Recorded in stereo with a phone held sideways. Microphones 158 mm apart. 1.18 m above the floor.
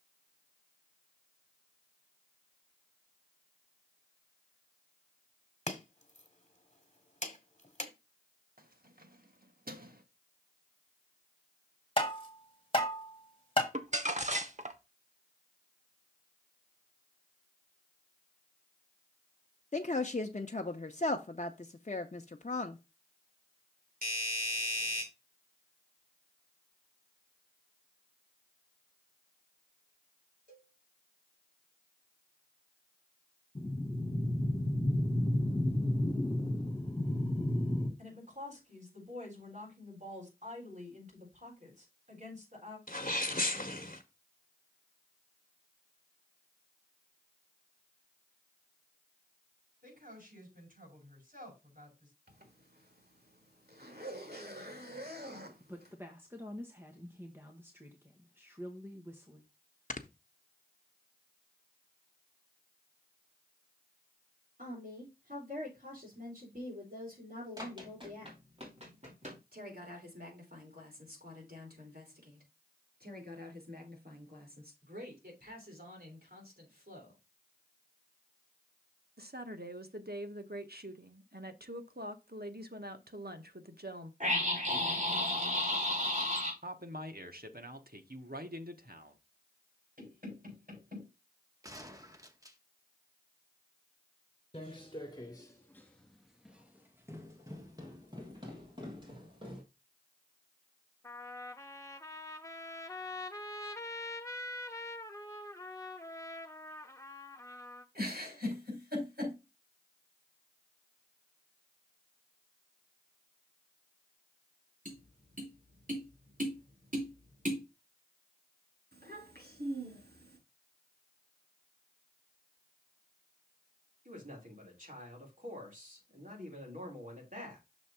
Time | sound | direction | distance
5.7 | chopping | 45° left (ahead or behind) | 1.2 m
8.6 | keys jangling | 70° right (ahead or behind) | 0.9 m
12.0 | tapping | 35° left (ahead or behind) | 1.5 m
13.7 | crumpling | 50° right (ahead or behind) | 0.7 m
19.7 | a woman speaking | 50° left (ahead or behind) | 0.5 m
24.0 | a doorbell | 70° right (ahead or behind) | 2.5 m
30.5 | a cowbell | 65° right (ahead or behind) | 3 m
33.5 | breathing | 35° left (ahead or behind) | 1.7 m
38.0 | a woman speaking | 50° right (ahead or behind) | 3.5 m
42.9 | a sneeze | 55° left (ahead or behind) | 0.9 m
49.8 | a woman speaking | 65° right (ahead or behind) | 5.5 m
52.3 | a zipper | 85° right | 1.5 m
55.6 | a woman speaking | 15° right (ahead or behind) | 1.0 m
59.9 | snoring | 55° left (ahead or behind) | 0.7 m
64.6 | a woman speaking | 60° right (ahead or behind) | 4 m
67.6 | running footsteps | 25° right (ahead or behind) | 2.5 m
69.5 | a woman speaking | 75° right (ahead or behind) | 3 m
73.0 | a woman speaking | 80° right | 4 m
74.8 | a man speaking | 80° right | 2.5 m
79.2 | a woman speaking | 85° right | 0.8 m
84.2 | a scream | 55° right (ahead or behind) | 3.5 m
86.6 | a man speaking | 75° right (ahead or behind) | 0.9 m
90.0 | knocking | 65° right (ahead or behind) | 5 m
91.6 | a gunshot | 20° right (ahead or behind) | 0.9 m
94.5 | footsteps | 35° left (ahead or behind) | 1.4 m
101.0 | a trumpet | 20° left (ahead or behind) | 0.6 m
108.0 | a giggle | 80° right | 5 m
114.8 | tapping | 60° right (ahead or behind) | 3 m
118.9 | a child speaking | 85° right | 4.5 m
124.0 | a man speaking | 60° right (ahead or behind) | 3 m